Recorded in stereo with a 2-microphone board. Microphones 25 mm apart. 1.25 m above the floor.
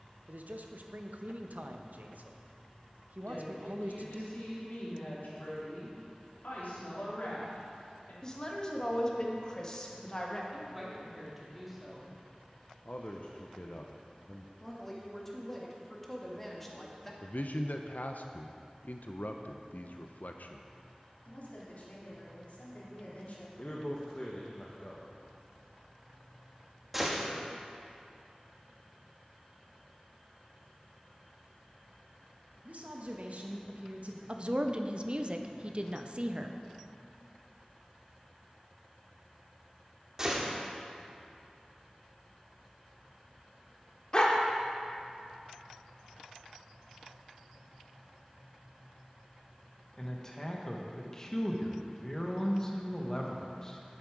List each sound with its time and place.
0.3 s a man speaking: 85° right, 0.9 m
3.3 s a woman speaking: 85° left, 3.5 m
8.2 s a woman speaking: 25° left (ahead or behind), 1.5 m
10.5 s a woman speaking: 5° right (ahead or behind), 2.5 m
12.8 s a man speaking: 55° left (ahead or behind), 0.7 m
14.6 s a woman speaking: 10° left (ahead or behind), 1.7 m
17.2 s a man speaking: 85° left, 0.5 m
21.2 s a woman speaking: 65° left (ahead or behind), 2.5 m
23.6 s a man speaking: 30° left (ahead or behind), 1.0 m
26.9 s a gunshot: 5° right (ahead or behind), 1.2 m
32.6 s a woman speaking: 65° right (ahead or behind), 1.2 m
34.3 s a woman speaking: 40° right (ahead or behind), 0.6 m
40.2 s a gunshot: 25° right (ahead or behind), 1.5 m
44.1 s a dog barking: 30° left (ahead or behind), 1.1 m
50.0 s a man speaking: 20° left (ahead or behind), 1.2 m